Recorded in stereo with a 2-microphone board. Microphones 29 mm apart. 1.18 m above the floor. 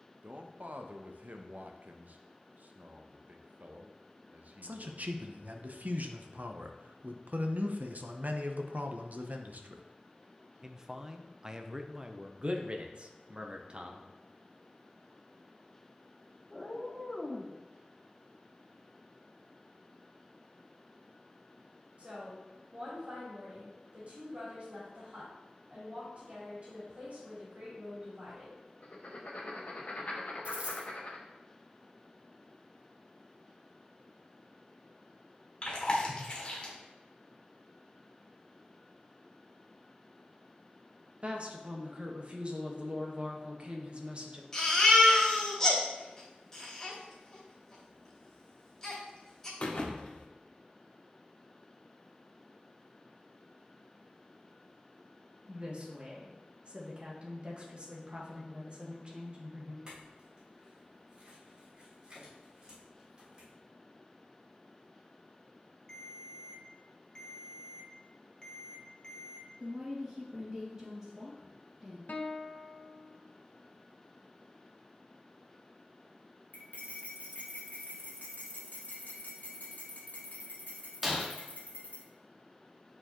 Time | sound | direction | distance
0.2 | a man speaking | 65° right (ahead or behind) | 0.7 m
4.6 | a man speaking | 65° right (ahead or behind) | 0.7 m
10.6 | a man speaking | 25° right (ahead or behind) | 0.6 m
12.4 | a man speaking | 35° right (ahead or behind) | 0.7 m
16.5 | a cat meowing | 15° left (ahead or behind) | 1.2 m
22.0 | a woman speaking | 40° right (ahead or behind) | 3 m
28.8 | writing | 55° left (ahead or behind) | 1.2 m
30.4 | a dropped coin | 50° right (ahead or behind) | 1.2 m
35.6 | chewing | 40° left (ahead or behind) | 1.5 m
41.2 | a woman speaking | 40° right (ahead or behind) | 1.2 m
44.5 | a baby crying | 15° left (ahead or behind) | 2 m
49.6 | a thud | 40° left (ahead or behind) | 0.9 m
55.5 | a woman speaking | 35° right (ahead or behind) | 1.5 m
59.9 | a clink | 25° right (ahead or behind) | 3 m
65.9 | a ringtone | 25° left (ahead or behind) | 1.5 m
69.6 | a woman speaking | 30° right (ahead or behind) | 1.7 m
72.1 | a guitar | 55° left (ahead or behind) | 0.6 m
76.5 | cutlery clinking | 70° left (ahead or behind) | 1.3 m
81.0 | breaking glass | 10° right (ahead or behind) | 1.2 m